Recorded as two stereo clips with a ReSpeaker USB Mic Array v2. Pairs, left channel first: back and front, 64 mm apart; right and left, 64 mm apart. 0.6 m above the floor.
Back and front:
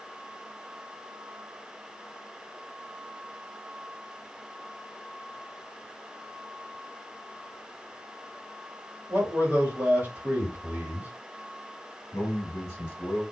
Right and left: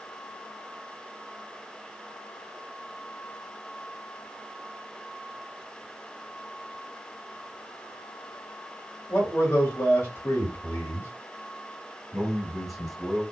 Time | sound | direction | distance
9.1 | a man speaking | 50° right | 1.9 m
12.1 | a man speaking | 170° right | 0.9 m